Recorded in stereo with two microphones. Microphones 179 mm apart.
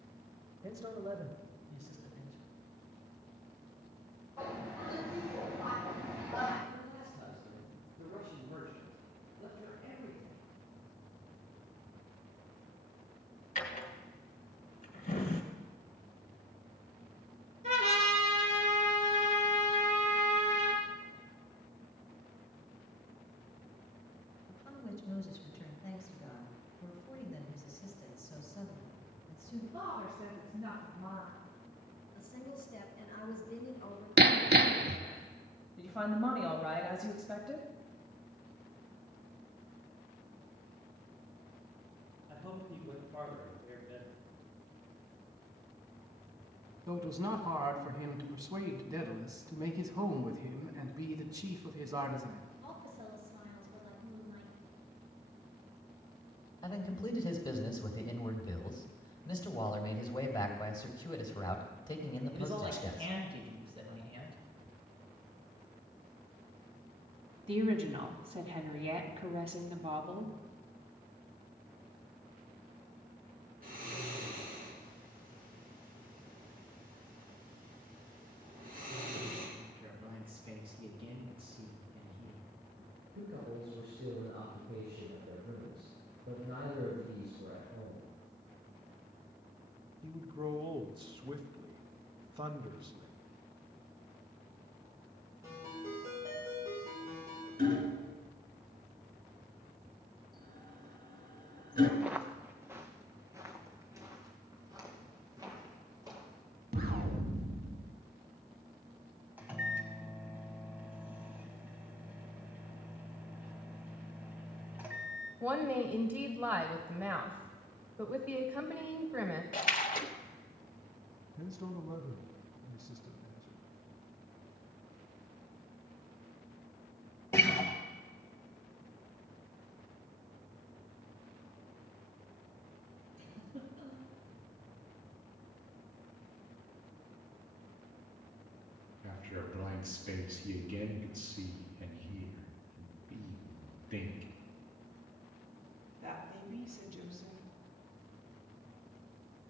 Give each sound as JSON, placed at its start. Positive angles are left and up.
{"t": 0.6, "sound": "a man speaking", "side_deg": -20, "distance_m": 1.6}
{"t": 4.4, "sound": "a bird", "side_deg": -15, "distance_m": 6.5}
{"t": 6.7, "sound": "a man speaking", "side_deg": -55, "distance_m": 5.0}
{"t": 13.6, "sound": "a drawer", "side_deg": 45, "distance_m": 1.6}
{"t": 17.6, "sound": "a trumpet", "side_deg": -40, "distance_m": 3.0}
{"t": 24.5, "sound": "a woman speaking", "side_deg": 15, "distance_m": 4.0}
{"t": 29.7, "sound": "a woman speaking", "side_deg": -25, "distance_m": 3.5}
{"t": 32.1, "sound": "a woman speaking", "side_deg": 35, "distance_m": 1.8}
{"t": 34.2, "sound": "hammering", "side_deg": -70, "distance_m": 0.6}
{"t": 35.8, "sound": "a woman speaking", "side_deg": 0, "distance_m": 1.6}
{"t": 42.3, "sound": "a man speaking", "side_deg": -15, "distance_m": 7.0}
{"t": 46.9, "sound": "a man speaking", "side_deg": -20, "distance_m": 1.8}
{"t": 52.6, "sound": "a woman speaking", "side_deg": -35, "distance_m": 5.5}
{"t": 56.6, "sound": "a man speaking", "side_deg": 25, "distance_m": 1.7}
{"t": 62.3, "sound": "a man speaking", "side_deg": -30, "distance_m": 2.5}
{"t": 67.5, "sound": "a woman speaking", "side_deg": -35, "distance_m": 1.9}
{"t": 73.6, "sound": "snoring", "side_deg": -55, "distance_m": 4.0}
{"t": 79.6, "sound": "a man speaking", "side_deg": -30, "distance_m": 2.5}
{"t": 83.2, "sound": "a man speaking", "side_deg": -75, "distance_m": 4.0}
{"t": 90.0, "sound": "a man speaking", "side_deg": -30, "distance_m": 1.1}
{"t": 95.4, "sound": "a ringtone", "side_deg": -15, "distance_m": 5.0}
{"t": 97.6, "sound": "hammering", "side_deg": -70, "distance_m": 1.6}
{"t": 102.0, "sound": "footsteps", "side_deg": -5, "distance_m": 1.1}
{"t": 106.7, "sound": "an explosion", "side_deg": -60, "distance_m": 1.0}
{"t": 109.4, "sound": "a microwave", "side_deg": -10, "distance_m": 1.5}
{"t": 115.4, "sound": "a woman speaking", "side_deg": -10, "distance_m": 1.3}
{"t": 119.5, "sound": "a splash", "side_deg": 50, "distance_m": 0.8}
{"t": 121.4, "sound": "a man speaking", "side_deg": -25, "distance_m": 1.3}
{"t": 127.3, "sound": "a guitar", "side_deg": 15, "distance_m": 1.4}
{"t": 133.2, "sound": "a giggle", "side_deg": -50, "distance_m": 3.0}
{"t": 139.0, "sound": "a man speaking", "side_deg": -50, "distance_m": 3.5}
{"t": 146.0, "sound": "a woman speaking", "side_deg": -50, "distance_m": 2.5}